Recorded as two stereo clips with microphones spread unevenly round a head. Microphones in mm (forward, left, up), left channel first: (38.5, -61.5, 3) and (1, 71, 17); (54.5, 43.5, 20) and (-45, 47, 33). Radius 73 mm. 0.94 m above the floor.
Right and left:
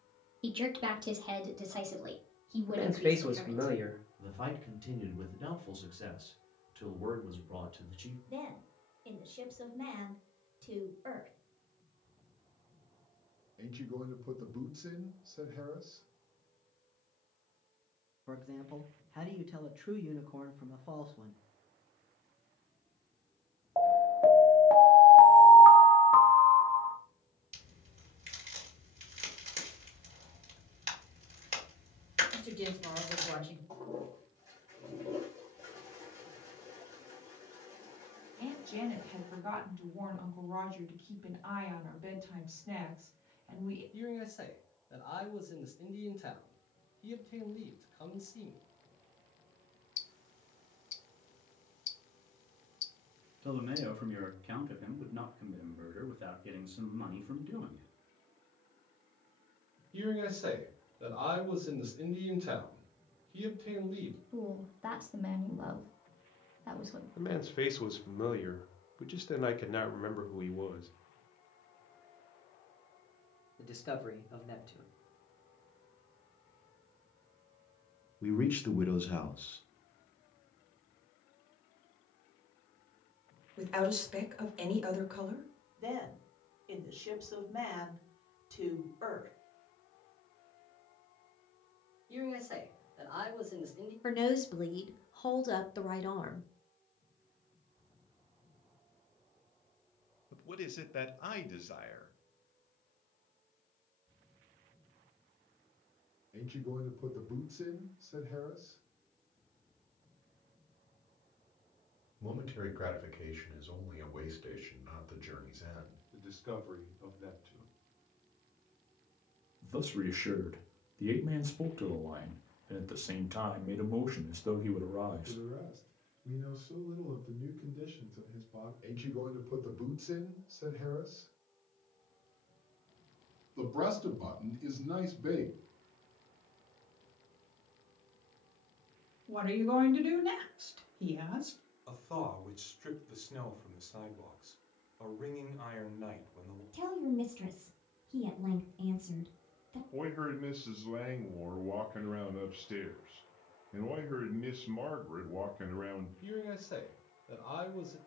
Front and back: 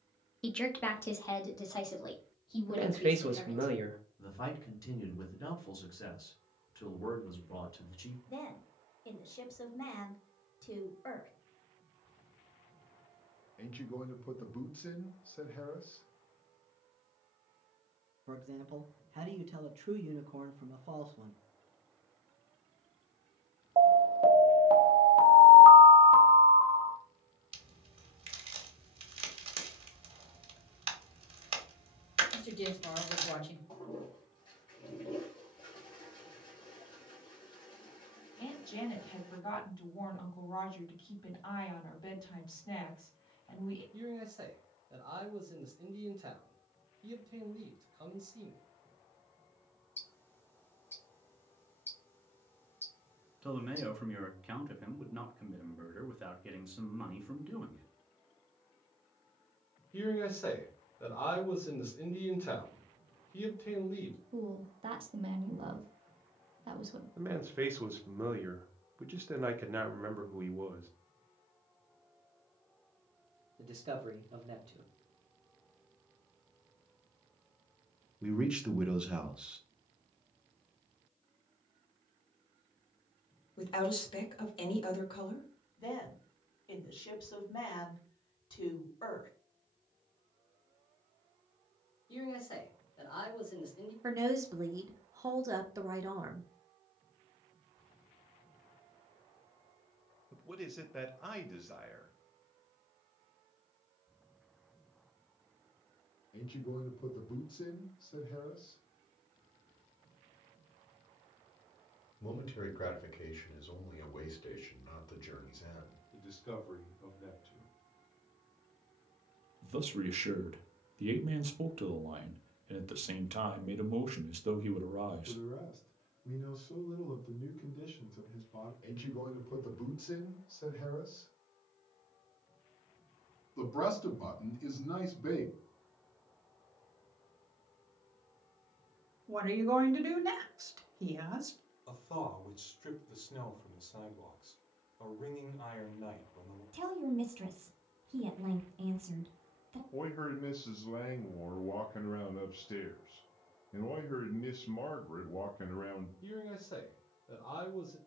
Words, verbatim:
He jerked back his head decisively. He The would man's increase face was determined. familiar. The fight continued with doubtful success, till word was brought to the chief. Then, in the ships of man, to Earth. Ain't you going to put the boots in? Said Harris. For example, how do you tell a true unicorn from a false one? Mister Dinsmore was watching. Aunt Janet had forgotten to warn Uncle Roger to keep an eye on our bedtime snacks, and we... Hearing I say that I was in this Indian town, he obtained leave to come and see me. Tolomeo, from your account of him, would not commit a murder without getting some money from doing it. Hearing I say that I was in this Indian town, he obtained leave. Fool, that's the man you love. That was what... The man's face was familiar, but just then I could not remember who he was. The discovery of Neptune. We reached the widow's house. Without a speck of any other color? Then, in the ships of man, to Earth. Hearing I say that I was in this Indian... For nosebleed, hold up the right arm. But what is it that I desire? Ain't you going to put the boots in? Said Harris. Momentary gratification is only a way station, not the journey's end. The discovery of Neptune. Thus reassured, the ape-man spoke to the lion, and at the same time made a motion as though he would arise. To the rest, we know so little of the new conditions of his body. Ain't you going to put the boots in? Said Harris. The breast button is nice big. What are you going to do next? He asked. A thaw which stripped the snow from the sidewalks. A ringing iron night when the... Tell your mistress, he at length answered. I heard Missus Langmore walking around upstairs, and I heard Miss Margaret walking around. Hearing I say that I was...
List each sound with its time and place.
0.4 s a woman speaking: 70° left, 0.8 m; by 3.7 s 25° left, 2 m
2.7 s a man speaking: straight behind, 0.6 m
4.2 s a man speaking: 50° left, 2 m
8.3 s a woman speaking: 50° left, 1.6 m
13.6 s a man speaking: 55° left, 0.8 m
18.3 s a man speaking: 165° right, 0.5 m
23.8 s an alarm: straight behind, 0.9 m
27.5 s a crack: 155° left, 1.1 m
32.3 s a woman speaking: 25° left, 2 m
33.7 s a toilet flushing: 35° left, 1.6 m
38.4 s a woman speaking: 35° left, 2.5 m
43.9 s a man speaking: 130° right, 1.3 m
50.0 s ticking: 65° right, 0.7 m
53.4 s a man speaking: 85° left, 0.8 m
59.9 s a man speaking: 60° left, 1.2 m
64.3 s a woman speaking: 170° right, 0.8 m
67.2 s a man speaking: 110° right, 0.6 m
73.6 s a man speaking: 135° right, 0.7 m
78.2 s a man speaking: 95° right, 0.6 m
83.6 s a woman speaking: 20° left, 1.6 m
85.8 s a woman speaking: 40° left, 2 m
92.1 s a man speaking: 35° left, 2 m
94.0 s a woman speaking: 120° right, 0.6 m
100.3 s a man speaking: 90° right, 0.7 m
106.3 s a man speaking: 35° left, 1.4 m
112.2 s a man speaking: 40° left, 2.5 m
116.1 s a man speaking: 35° left, 1.7 m
119.6 s a man speaking: 175° left, 0.7 m
125.3 s a man speaking: 30° left, 1.5 m
128.8 s a man speaking: 35° left, 2 m
133.6 s a man speaking: 45° left, 2.5 m
139.3 s a woman speaking: 135° left, 1.0 m
141.9 s a man speaking: 10° left, 1.3 m
146.7 s a woman speaking: 160° left, 1.4 m
149.9 s a man speaking: 20° left, 0.6 m
156.2 s a man speaking: 25° right, 0.8 m